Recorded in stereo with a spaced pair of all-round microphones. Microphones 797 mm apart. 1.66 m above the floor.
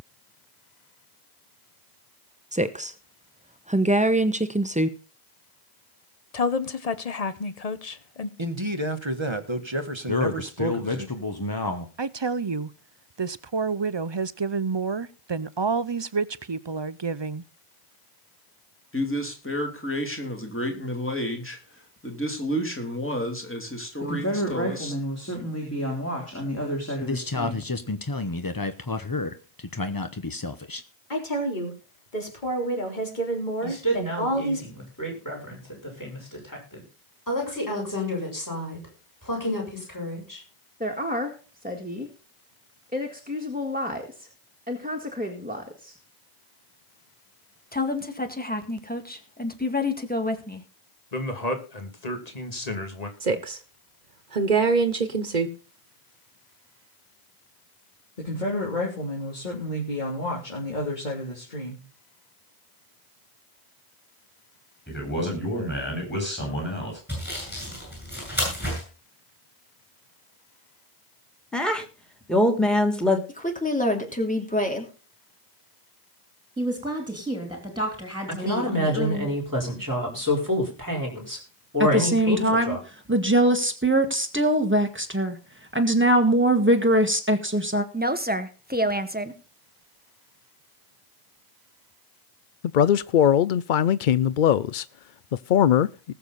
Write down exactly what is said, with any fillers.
six. Hungarian chicken soup. Tell them to fetch a hackney coach. And Indeed, after that, though Jefferson there never spoke of vegetables it. Now. I tell you, this poor widow has given more than all these rich people are giving. To this fair creation of the great Middle Age, the dissolution was, as historians tell us... The Confederate rifleman will certainly be on watch on the other side of this child has just been telling me that I've taught her to try not to be selfish. I tell you, this poor widow has given more he stood than now all gazing these... with great reverence at the famous detective. Alexei Alexandrovich sighed, plucking up his courage. There are, said he, inexcusable lies, and consecrated lies. Tell them to fetch a hackney coach, and to be ready to go with me. Then the hut and thirteen sinners went. six. Hungarian chicken soup. The Confederate rifleman will certainly be on watch on the other side of the stream. If it wasn't your man, it was someone else. Ah! The old man's left. He quickly learned to read Braille. He was glad to hear that the doctor had to leave. I cannot imagine any pleasant job so full of pangs, or any painful job. At the same time, the jealous spirit still vexed her, and now more vigorous exercise. No, sir, Theo answered. The brothers quarreled, and finally came the blows. The former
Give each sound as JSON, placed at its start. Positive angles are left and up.
{"t": 2.5, "sound": "a woman speaking", "side_deg": -10, "distance_m": 0.7}
{"t": 6.3, "sound": "a woman speaking", "side_deg": 50, "distance_m": 1.1}
{"t": 8.4, "sound": "a man speaking", "side_deg": -35, "distance_m": 1.4}
{"t": 10.1, "sound": "a man speaking", "side_deg": 30, "distance_m": 1.2}
{"t": 12.0, "sound": "a woman speaking", "side_deg": -35, "distance_m": 0.6}
{"t": 18.9, "sound": "a man speaking", "side_deg": 15, "distance_m": 3.0}
{"t": 24.0, "sound": "a woman speaking", "side_deg": 20, "distance_m": 3.5}
{"t": 27.0, "sound": "a man speaking", "side_deg": 25, "distance_m": 1.0}
{"t": 31.1, "sound": "a woman speaking", "side_deg": 75, "distance_m": 4.0}
{"t": 33.6, "sound": "a man speaking", "side_deg": 25, "distance_m": 7.0}
{"t": 37.3, "sound": "a woman speaking", "side_deg": 25, "distance_m": 8.0}
{"t": 40.8, "sound": "a woman speaking", "side_deg": -10, "distance_m": 1.7}
{"t": 47.7, "sound": "a woman speaking", "side_deg": 10, "distance_m": 2.0}
{"t": 51.1, "sound": "a man speaking", "side_deg": 55, "distance_m": 2.5}
{"t": 53.2, "sound": "a woman speaking", "side_deg": -65, "distance_m": 1.2}
{"t": 58.2, "sound": "a woman speaking", "side_deg": 70, "distance_m": 3.0}
{"t": 64.9, "sound": "a man speaking", "side_deg": 15, "distance_m": 10.0}
{"t": 67.1, "sound": "sawing", "side_deg": 10, "distance_m": 8.5}
{"t": 71.5, "sound": "a woman speaking", "side_deg": 0, "distance_m": 2.5}
{"t": 73.3, "sound": "a woman speaking", "side_deg": 10, "distance_m": 3.0}
{"t": 76.6, "sound": "a woman speaking", "side_deg": -5, "distance_m": 3.5}
{"t": 78.3, "sound": "a woman speaking", "side_deg": -25, "distance_m": 4.0}
{"t": 81.8, "sound": "a woman speaking", "side_deg": -15, "distance_m": 1.7}
{"t": 87.9, "sound": "a woman speaking", "side_deg": -10, "distance_m": 1.2}
{"t": 92.6, "sound": "a man speaking", "side_deg": 80, "distance_m": 0.7}